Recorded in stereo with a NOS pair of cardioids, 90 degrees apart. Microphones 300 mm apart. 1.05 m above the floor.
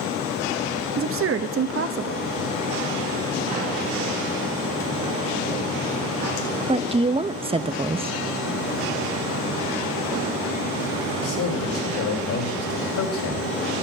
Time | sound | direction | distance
1.0 | a woman speaking | 45° right | 1.2 m
6.7 | a woman speaking | 20° right | 0.9 m
11.2 | a man speaking | 65° left | 4.5 m